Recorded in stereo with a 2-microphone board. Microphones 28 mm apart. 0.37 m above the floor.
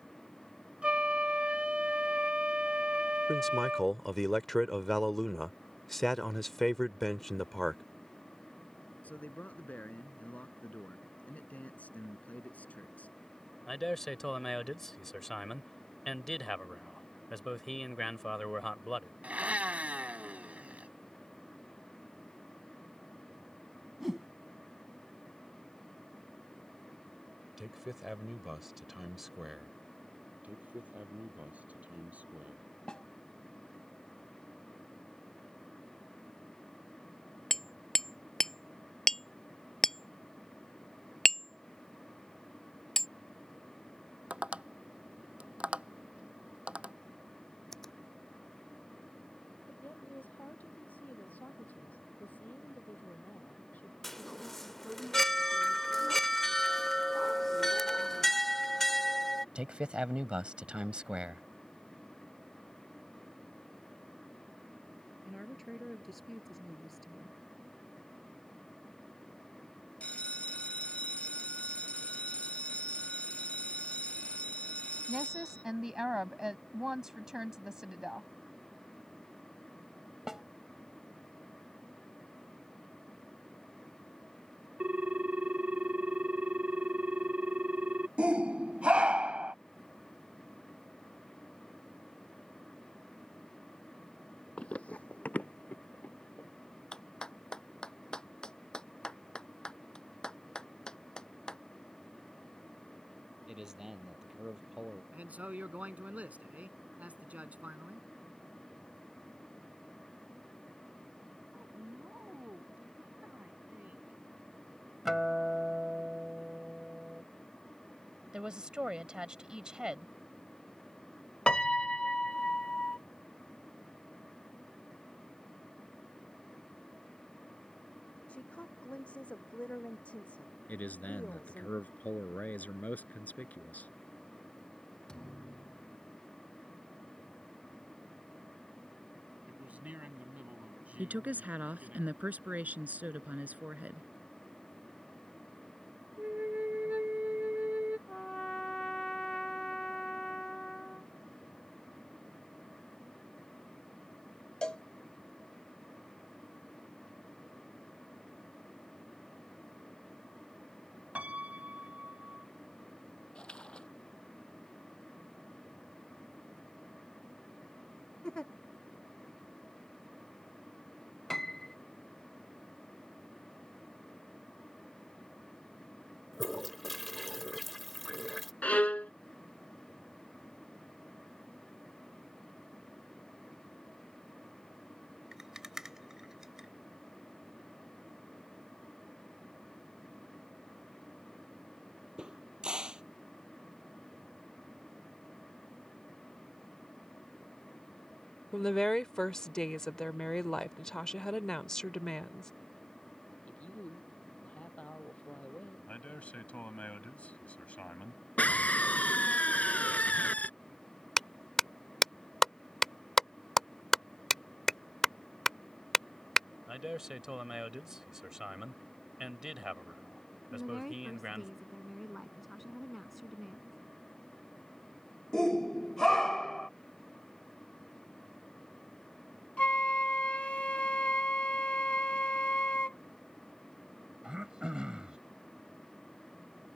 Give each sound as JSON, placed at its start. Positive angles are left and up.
{"t": 0.8, "sound": "a flute", "side_deg": -45}
{"t": 3.3, "sound": "a man speaking", "side_deg": 10}
{"t": 9.0, "sound": "a man speaking", "side_deg": 65}
{"t": 13.7, "sound": "a man speaking", "side_deg": 10}
{"t": 19.2, "sound": "a blender", "side_deg": -60}
{"t": 24.0, "sound": "a whoosh", "side_deg": -10}
{"t": 27.6, "sound": "a man speaking", "side_deg": -10}
{"t": 30.4, "sound": "a man speaking", "side_deg": -65}
{"t": 32.9, "sound": "a snare drum", "side_deg": 35}
{"t": 37.5, "sound": "hammering", "side_deg": 20}
{"t": 44.3, "sound": "tapping", "side_deg": -45}
{"t": 47.7, "sound": "a finger snap", "side_deg": 15}
{"t": 49.7, "sound": "a woman speaking", "side_deg": 80}
{"t": 54.0, "sound": "a chime", "side_deg": 10}
{"t": 59.5, "sound": "a man speaking", "side_deg": -40}
{"t": 65.2, "sound": "a woman speaking", "side_deg": 5}
{"t": 70.0, "sound": "a bell", "side_deg": 50}
{"t": 75.1, "sound": "a woman speaking", "side_deg": -20}
{"t": 80.3, "sound": "a snare drum", "side_deg": -15}
{"t": 84.8, "sound": "a ringtone", "side_deg": -60}
{"t": 88.2, "sound": "a shout", "side_deg": -50}
{"t": 94.6, "sound": "running footsteps", "side_deg": 45}
{"t": 96.9, "sound": "a clap", "side_deg": 30}
{"t": 103.5, "sound": "a man speaking", "side_deg": -20}
{"t": 105.1, "sound": "a man speaking", "side_deg": -65}
{"t": 111.5, "sound": "a woman speaking", "side_deg": -60}
{"t": 115.0, "sound": "a guitar", "side_deg": -5}
{"t": 118.3, "sound": "a woman speaking", "side_deg": -35}
{"t": 121.5, "sound": "a piano", "side_deg": 40}
{"t": 128.3, "sound": "a woman speaking", "side_deg": 50}
{"t": 130.7, "sound": "a man speaking", "side_deg": 80}
{"t": 135.1, "sound": "a thud", "side_deg": 30}
{"t": 139.5, "sound": "a man speaking", "side_deg": -65}
{"t": 141.0, "sound": "a woman speaking", "side_deg": -75}
{"t": 146.2, "sound": "a flute", "side_deg": -75}
{"t": 148.1, "sound": "a trumpet", "side_deg": 20}
{"t": 154.6, "sound": "a cowbell", "side_deg": 30}
{"t": 161.2, "sound": "a piano", "side_deg": -65}
{"t": 163.3, "sound": "a splash", "side_deg": 40}
{"t": 168.2, "sound": "a giggle", "side_deg": 30}
{"t": 171.3, "sound": "a piano", "side_deg": 10}
{"t": 176.3, "sound": "a toilet flushing", "side_deg": 0}
{"t": 178.6, "sound": "a violin", "side_deg": 65}
{"t": 185.3, "sound": "a rattle", "side_deg": -15}
{"t": 192.2, "sound": "a crack", "side_deg": -30}
{"t": 198.5, "sound": "a woman speaking", "side_deg": 20}
{"t": 203.5, "sound": "a man speaking", "side_deg": 50}
{"t": 205.9, "sound": "a man speaking", "side_deg": 55}
{"t": 208.4, "sound": "a scream", "side_deg": 65}
{"t": 211.2, "sound": "a clap", "side_deg": 15}
{"t": 216.7, "sound": "a man speaking", "side_deg": -20}
{"t": 220.5, "sound": "a woman speaking", "side_deg": 5}
{"t": 225.3, "sound": "a shout", "side_deg": 15}
{"t": 229.6, "sound": "a flute", "side_deg": 55}
{"t": 234.2, "sound": "throat clearing", "side_deg": -35}